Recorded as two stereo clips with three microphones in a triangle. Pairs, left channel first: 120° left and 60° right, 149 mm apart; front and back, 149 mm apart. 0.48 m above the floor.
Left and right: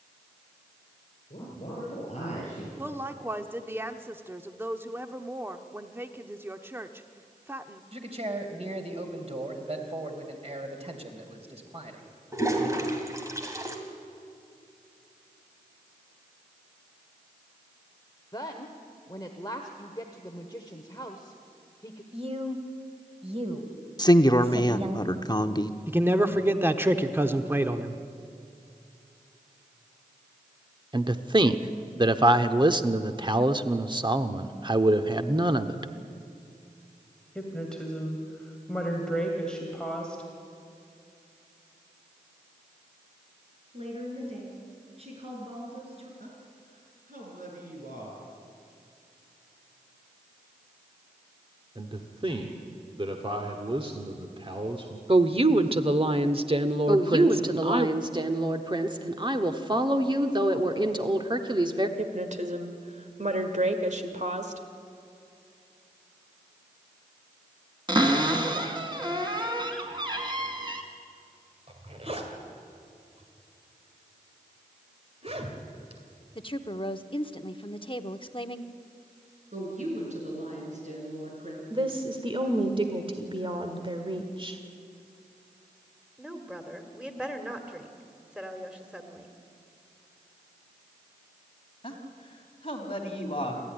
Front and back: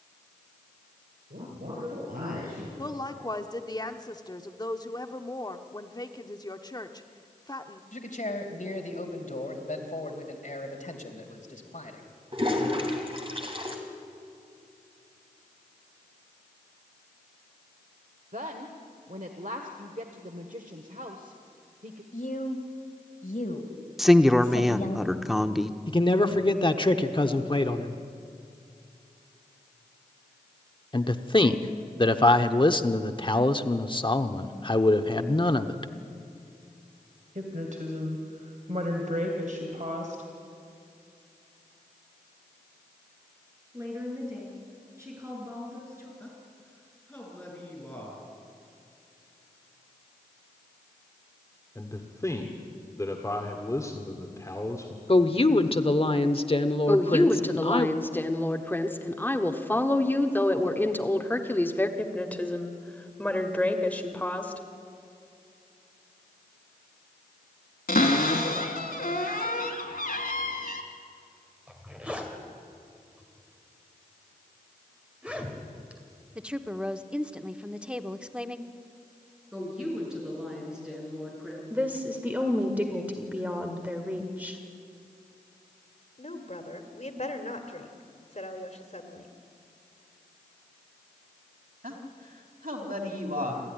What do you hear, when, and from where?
1.3 s a man speaking: 170° left, 8 m; by 2.7 s 160° left, 8.5 m
2.8 s a woman speaking: 5° right, 0.9 m
7.9 s a man speaking: 20° right, 3 m
12.3 s a toilet flushing: 130° right, 2.5 m
18.3 s a woman speaking: straight behind, 1.4 m
22.1 s a woman speaking: 15° right, 2.5 m
24.0 s a woman speaking: 90° left, 0.8 m
25.9 s a man speaking: straight ahead, 1.1 m
30.9 s a man speaking: 25° right, 0.9 m
37.4 s a woman speaking: 155° right, 2.5 m
43.7 s a woman speaking: 110° right, 7 m
46.2 s a man speaking: 80° right, 5.5 m
51.8 s a man speaking: 50° right, 1.5 m
55.1 s a woman speaking: 30° right, 1.0 m
56.9 s a woman speaking: 60° right, 1.4 m
62.0 s a woman speaking: 80° right, 1.9 m
67.9 s a cupboard door: straight ahead, 2.5 m
71.7 s a zipper: 100° right, 2.5 m
76.3 s a woman speaking: 100° left, 0.9 m
79.5 s a woman speaking: 95° right, 6.5 m
81.7 s a woman speaking: 105° right, 1.8 m
86.2 s a woman speaking: 20° left, 2 m
91.8 s a man speaking: 170° left, 4 m